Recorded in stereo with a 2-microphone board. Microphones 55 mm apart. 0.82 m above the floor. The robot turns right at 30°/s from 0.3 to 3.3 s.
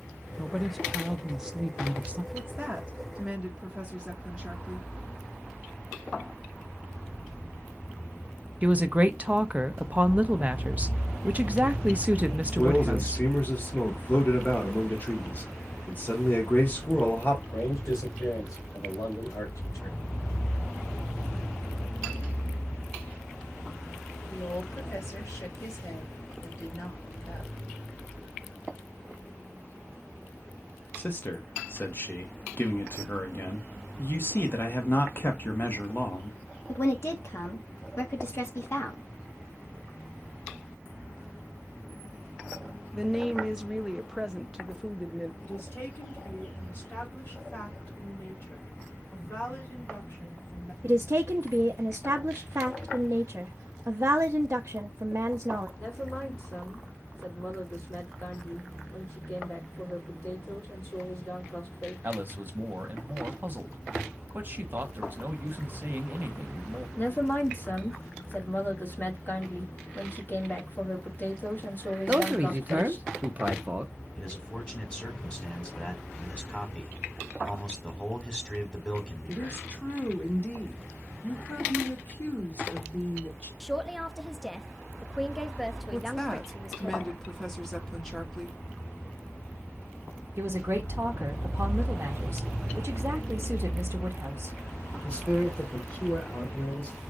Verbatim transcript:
Nobody's child can sleep under something. What's that? Demanded Professor Zeppelin sharply. He was a great talker upon little matters, which exactly suited Mister Woodhouse. Swirls and streamers of smoke floated about among the trees, and suddenly a great squirrel hopped. Strange disappearance of a London art teacher. The old professor shook his head and did not look up. Sister, said she, giving it to her again, you see that I have not kept your measure long. But when it did come, where could distress be found? The name is really a present to the food administration. It is taken to be an established fact in nature, a valid induction from It is taken to be an established fact in nature, a valid induction from man's knowledge. Never mind, son, said Mother Bismet kindly when she came back for her potatoes and saw his downcast face. Alice was more and more puzzled, but she thought there was no use in saying anything more. Never mind, son, said Mother Bismet kindly when she came back for her potatoes and saw his downcast face. Those are easy terms, replied Fogg. It is a fortunate circumstance that, in this copy, almost the whole history of the bill can be read. It is true, indeed. You have been accused of being rich. Shortly after his death, the Queen gave birth to a What's young that? prince who was demanded Professor Zeppelin sharply. He was a great talker upon little matters, which exactly suited Mister Woodhouse. The spirit that would cure our ills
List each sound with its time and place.
0.4 s a woman speaking: 165° left, 0.7 m; by 2.2 s 140° right, 0.7 m
2.3 s a woman speaking: 20° right (ahead or behind), 1.1 m; by 4.9 s 5° right (ahead or behind), 1.1 m
8.6 s a woman speaking: 25° right (ahead or behind), 0.5 m
12.6 s a man speaking: 35° left (ahead or behind), 2 m
17.5 s a man speaking: 75° left (ahead or behind), 4 m
24.3 s a woman speaking: 75° left (ahead or behind), 2.5 m
30.9 s a man speaking: 45° left (ahead or behind), 1.1 m
36.7 s a woman speaking: 55° left (ahead or behind), 1.4 m
42.9 s a woman speaking: 10° right (ahead or behind), 0.6 m
45.4 s a woman speaking: 45° left (ahead or behind), 3 m
50.8 s a woman speaking: 55° right (ahead or behind), 0.6 m
55.8 s a woman speaking: 55° left (ahead or behind), 2.5 m
62.0 s a man speaking: 35° right (ahead or behind), 0.9 m
67.0 s a woman speaking: 40° left (ahead or behind), 1.5 m
72.1 s a man speaking: 25° right (ahead or behind), 0.6 m
74.2 s a man speaking: 20° left (ahead or behind), 2 m
79.3 s a woman speaking: 35° left (ahead or behind), 1.8 m
83.6 s a man speaking: centre (ahead or behind), 0.6 m
85.9 s a woman speaking: 10° left (ahead or behind), 1.1 m
90.4 s a woman speaking: 50° right (ahead or behind), 0.8 m
95.0 s a man speaking: 30° left (ahead or behind), 3 m